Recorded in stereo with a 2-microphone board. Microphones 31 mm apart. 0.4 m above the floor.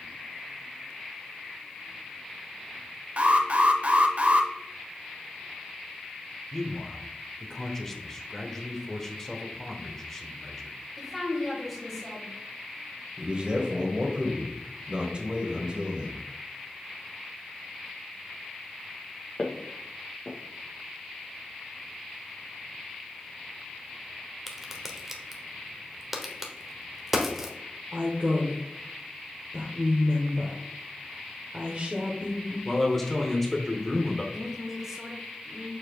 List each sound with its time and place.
3.2 s an alarm: 50° right (ahead or behind), 0.7 m
6.5 s a man speaking: 10° left (ahead or behind), 1.0 m
11.0 s a woman speaking: 5° left (ahead or behind), 2.5 m
13.2 s a man speaking: 35° right (ahead or behind), 1.7 m
19.4 s footsteps: 40° left (ahead or behind), 1.8 m
24.5 s a crack: 10° right (ahead or behind), 1.0 m
27.9 s a woman speaking: 40° right (ahead or behind), 1.1 m
32.6 s a man speaking: 5° left (ahead or behind), 1.0 m
34.3 s a woman speaking: 15° right (ahead or behind), 1.4 m